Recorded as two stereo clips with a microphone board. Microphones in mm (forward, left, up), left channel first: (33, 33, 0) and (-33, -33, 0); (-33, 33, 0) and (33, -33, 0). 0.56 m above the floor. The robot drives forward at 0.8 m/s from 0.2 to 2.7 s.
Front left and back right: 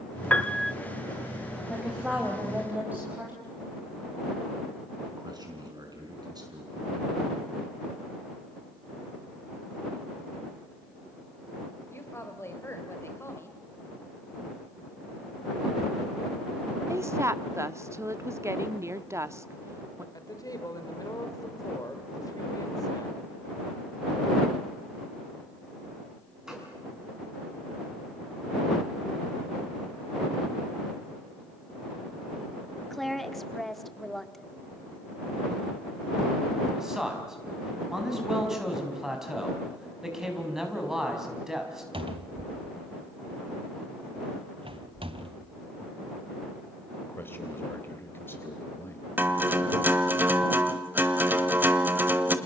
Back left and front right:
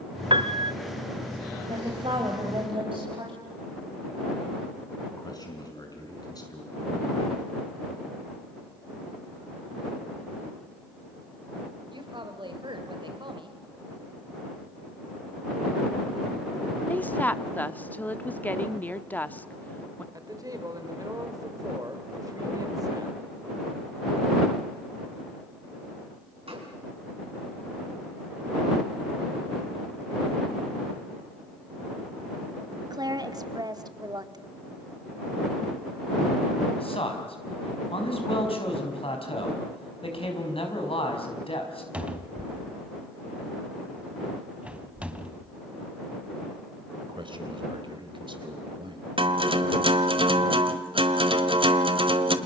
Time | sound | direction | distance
0.3 | a piano | 30° right | 1.1 m
1.7 | a woman speaking | 55° right | 4 m
5.1 | a man speaking | 175° right | 5.5 m
11.9 | a woman speaking | 15° right | 2 m
16.9 | a woman speaking | 165° right | 0.7 m
20.1 | a man speaking | straight ahead | 2.5 m
26.5 | a gunshot | 50° right | 5 m
32.9 | a woman speaking | 45° right | 1.4 m
36.8 | a man speaking | 140° left | 5 m
41.9 | a cupboard door | 120° right | 1.1 m
47.0 | a man speaking | 20° right | 3.5 m
49.2 | a guitar | 65° right | 1.4 m